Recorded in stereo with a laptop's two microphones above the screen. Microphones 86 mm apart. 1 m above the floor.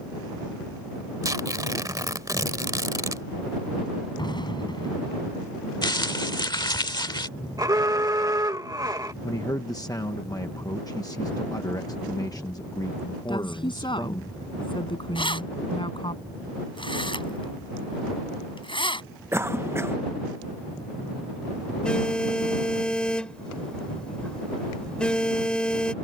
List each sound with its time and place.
1.2 s tearing paper: 45° right (ahead or behind)
4.2 s an explosion: 65° left (ahead or behind)
5.8 s crumpling: 60° left (ahead or behind)
7.6 s an alarm: 50° right (ahead or behind)
9.2 s a man speaking: 45° left (ahead or behind)
13.3 s a woman speaking: 75° left (ahead or behind)
15.2 s keys jangling: 85° left
19.3 s a cough: 30° right (ahead or behind)
21.8 s a phone buzzing: 10° left (ahead or behind)